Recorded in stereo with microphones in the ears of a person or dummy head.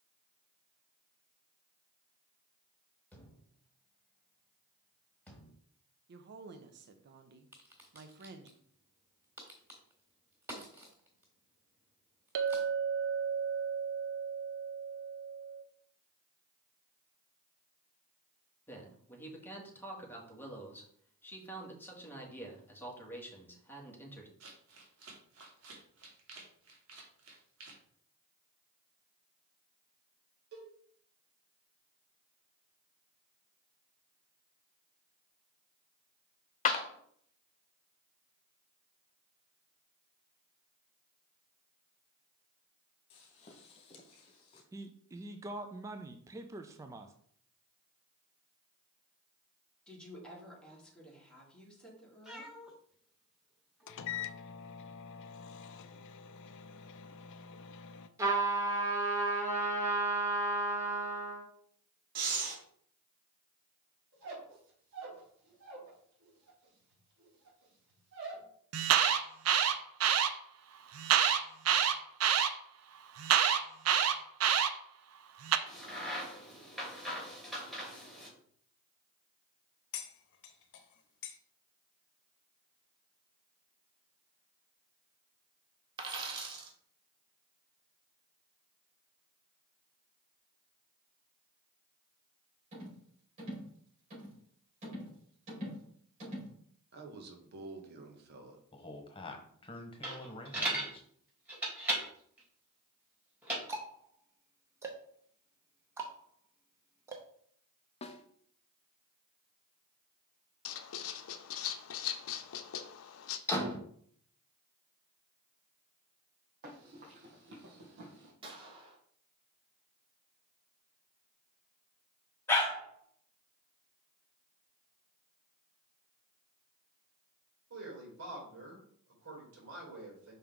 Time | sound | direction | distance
3.1 | a thud | 10° left (ahead or behind) | 1.3 m
6.1 | a woman speaking | 55° right (ahead or behind) | 0.8 m
7.5 | a crack | 10° right (ahead or behind) | 1.7 m
12.3 | a clink | 75° right (ahead or behind) | 0.7 m
18.7 | a man speaking | 10° left (ahead or behind) | 2 m
24.4 | crumpling | 85° right | 2 m
30.5 | a cowbell | 60° right (ahead or behind) | 3.5 m
36.6 | a clap | 40° left (ahead or behind) | 0.8 m
43.1 | footsteps | 40° left (ahead or behind) | 1.8 m
44.7 | a man speaking | 20° right (ahead or behind) | 0.5 m
49.9 | a woman speaking | 5° left (ahead or behind) | 2.5 m
52.2 | a cat meowing | centre (ahead or behind) | 1.4 m
53.9 | a microwave | 60° left (ahead or behind) | 0.5 m
58.2 | a trumpet | 20° right (ahead or behind) | 2.5 m
62.1 | breathing | 55° right (ahead or behind) | 2 m
64.1 | a squeak | 75° right (ahead or behind) | 4 m
68.7 | an alarm | 80° right | 0.6 m
75.7 | a crack | centre (ahead or behind) | 2.5 m
79.9 | cutlery clinking | 70° left (ahead or behind) | 0.9 m
86.0 | a dropped coin | 30° right (ahead or behind) | 1.5 m
92.7 | a rattle | 40° right (ahead or behind) | 4.5 m
96.9 | a man speaking | 55° right (ahead or behind) | 1.3 m
98.7 | a man speaking | 25° left (ahead or behind) | 1.1 m
100.0 | a dropped coin | 10° right (ahead or behind) | 3 m
103.7 | ticking | 10° right (ahead or behind) | 0.6 m
108.0 | a snare drum | 35° left (ahead or behind) | 0.6 m
110.7 | writing | 75° left (ahead or behind) | 0.7 m
113.5 | a door slam | 15° left (ahead or behind) | 2.5 m
116.6 | running footsteps | 50° right (ahead or behind) | 2.5 m
118.4 | a gunshot | 30° right (ahead or behind) | 2.5 m
122.5 | a dog barking | 15° left (ahead or behind) | 0.8 m
127.7 | a man speaking | 80° right | 4 m